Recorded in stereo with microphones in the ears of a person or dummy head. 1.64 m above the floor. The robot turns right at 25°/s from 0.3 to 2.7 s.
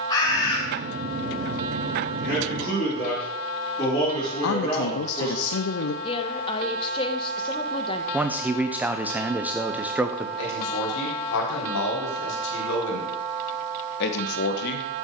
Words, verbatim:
We have concluded that the longest word on the table stood a singular look. Dear, I exchanged some of my diamonds. Once he reached out his hand as though to stroke the... eighteen forty, Parton Law with S T Logan. eighteen forty.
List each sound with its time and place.
0.1 s a bird: 20° left (ahead or behind), 4 m; by 0.6 s 25° left (ahead or behind), 4 m
2.2 s a man speaking: 10° left (ahead or behind), 4.5 m; by 5.4 s 25° left (ahead or behind), 4.5 m
4.4 s a man speaking: 60° left (ahead or behind), 0.7 m
6.0 s a woman speaking: 25° left (ahead or behind), 1.2 m
8.1 s a man speaking: 5° right (ahead or behind), 0.9 m
10.4 s a man speaking: 70° left (ahead or behind), 4 m
14.0 s a man speaking: 55° left (ahead or behind), 1.9 m